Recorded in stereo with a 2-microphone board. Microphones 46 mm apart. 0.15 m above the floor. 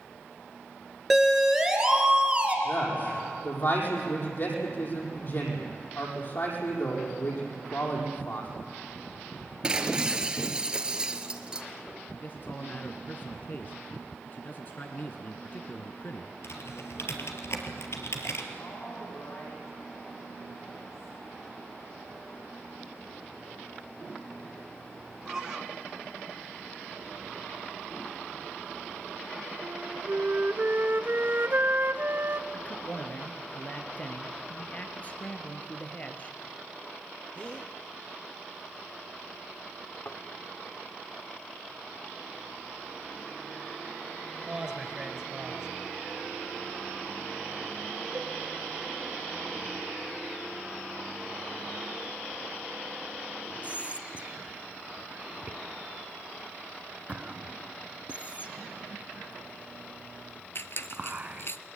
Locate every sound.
1.1 s a siren: 5° right (ahead or behind), 3 m; by 2.5 s 25° right (ahead or behind), 2.5 m
2.6 s a man speaking: 50° left (ahead or behind), 7 m
9.6 s breaking glass: 15° right (ahead or behind), 1.3 m
12.1 s a man speaking: 40° left (ahead or behind), 1.6 m
16.4 s typing on a keyboard: 65° left (ahead or behind), 3 m
18.6 s a woman speaking: 80° left, 9 m
25.2 s a man speaking: 15° right (ahead or behind), 1.5 m
29.6 s a flute: 50° right (ahead or behind), 0.8 m
32.5 s a man speaking: 30° left (ahead or behind), 2.5 m
37.4 s a gasp: 25° left (ahead or behind), 2 m
40.0 s a thud: 40° left (ahead or behind), 2 m
44.5 s a man speaking: 15° right (ahead or behind), 3 m
48.1 s a cowbell: 50° right (ahead or behind), 3 m
53.6 s whispering: 30° right (ahead or behind), 1.4 m
60.5 s a squeak: 55° left (ahead or behind), 0.9 m